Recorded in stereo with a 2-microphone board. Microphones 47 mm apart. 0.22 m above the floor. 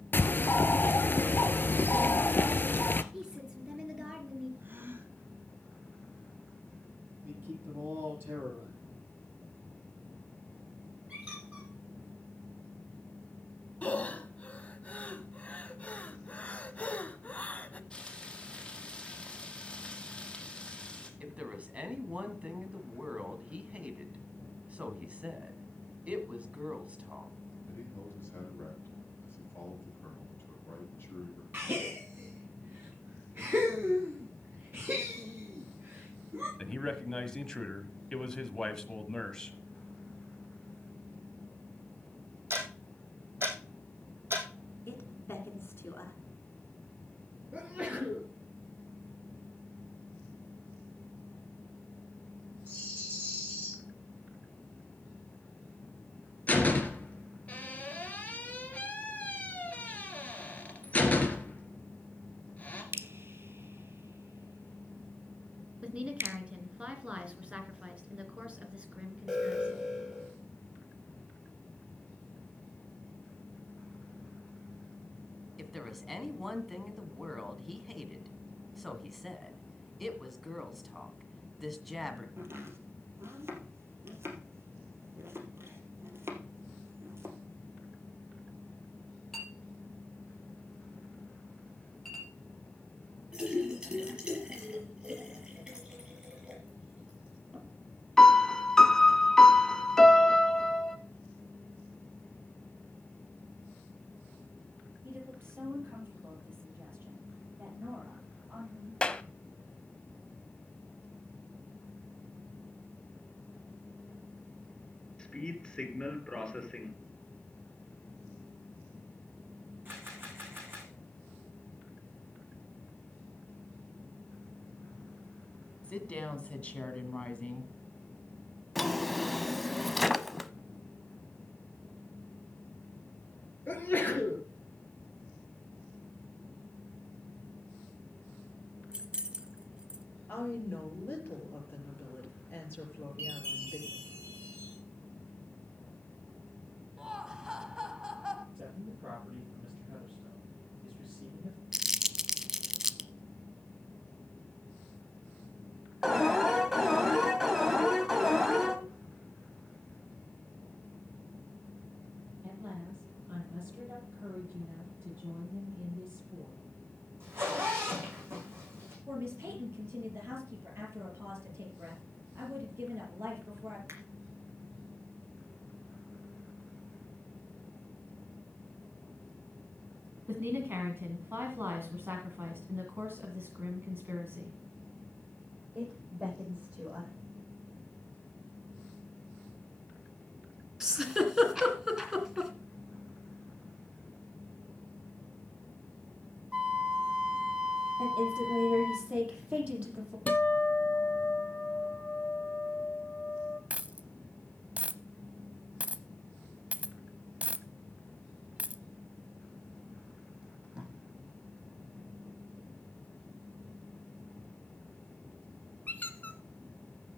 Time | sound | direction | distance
0.1 | a bird | 45° left (ahead or behind) | 0.7 m
3.1 | a woman speaking | 20° right (ahead or behind) | 4.5 m
4.6 | a gasp | 45° right (ahead or behind) | 1.6 m
7.2 | a man speaking | 45° right (ahead or behind) | 7 m
11.1 | a squeak | 30° right (ahead or behind) | 7 m
13.8 | breathing | 30° left (ahead or behind) | 1.0 m
17.9 | frying | 20° left (ahead or behind) | 2 m
21.2 | a woman speaking | 30° right (ahead or behind) | 1.7 m
27.7 | a man speaking | 55° left (ahead or behind) | 5 m
31.5 | a gasp | 45° right (ahead or behind) | 7.5 m
36.6 | a man speaking | 15° left (ahead or behind) | 1.4 m
42.5 | ticking | 55° right (ahead or behind) | 2.5 m
44.9 | a woman speaking | 60° left (ahead or behind) | 3 m
47.5 | a sneeze | 20° right (ahead or behind) | 3.5 m
52.7 | a rattle | 40° right (ahead or behind) | 8 m
56.5 | a door slam | 30° left (ahead or behind) | 2.5 m
62.9 | dripping | 60° right (ahead or behind) | 0.6 m
65.8 | a woman speaking | 25° right (ahead or behind) | 2.5 m
69.3 | an alarm | 10° right (ahead or behind) | 4.5 m
75.6 | a woman speaking | centre (ahead or behind) | 1.9 m
82.4 | chopping | 65° right (ahead or behind) | 2.5 m
89.3 | a clink | 5° left (ahead or behind) | 4 m
93.3 | a splash | 20° right (ahead or behind) | 6.5 m
98.2 | a piano | 10° left (ahead or behind) | 1.0 m
105.0 | a woman speaking | 50° right (ahead or behind) | 5.5 m
109.0 | a clap | 20° left (ahead or behind) | 0.8 m
115.2 | a man speaking | 10° left (ahead or behind) | 2.5 m
119.8 | a camera shutter | 45° right (ahead or behind) | 6.5 m
125.8 | a woman speaking | 25° left (ahead or behind) | 2 m
128.8 | a drawer | centre (ahead or behind) | 0.6 m
133.7 | a sneeze | 40° left (ahead or behind) | 3.5 m
138.9 | keys jangling | 20° right (ahead or behind) | 0.7 m
140.3 | a woman speaking | 40° left (ahead or behind) | 5.5 m
143.2 | a chime | 45° right (ahead or behind) | 5 m
147.0 | laughter | 15° right (ahead or behind) | 1.4 m
148.6 | a man speaking | 35° right (ahead or behind) | 5.5 m
151.7 | crumpling | 10° right (ahead or behind) | 0.6 m
156.0 | an alarm | 5° right (ahead or behind) | 2 m
162.4 | a woman speaking | 45° right (ahead or behind) | 8 m
167.2 | a zipper | 50° right (ahead or behind) | 6 m
169.1 | a woman speaking | 60° right (ahead or behind) | 5 m
173.9 | a finger snap | 70° right (ahead or behind) | 3 m
180.3 | a woman speaking | 50° right (ahead or behind) | 2 m
185.8 | a woman speaking | 25° right (ahead or behind) | 7.5 m
190.8 | a giggle | 10° right (ahead or behind) | 2 m
196.5 | a flute | 20° right (ahead or behind) | 1.6 m
198.0 | a woman speaking | 30° right (ahead or behind) | 7 m
200.3 | a guitar | 35° left (ahead or behind) | 1.1 m
203.7 | a dropped coin | 30° right (ahead or behind) | 0.7 m
210.4 | tape being pulled | 15° right (ahead or behind) | 6.5 m
215.9 | a squeak | 40° left (ahead or behind) | 1.5 m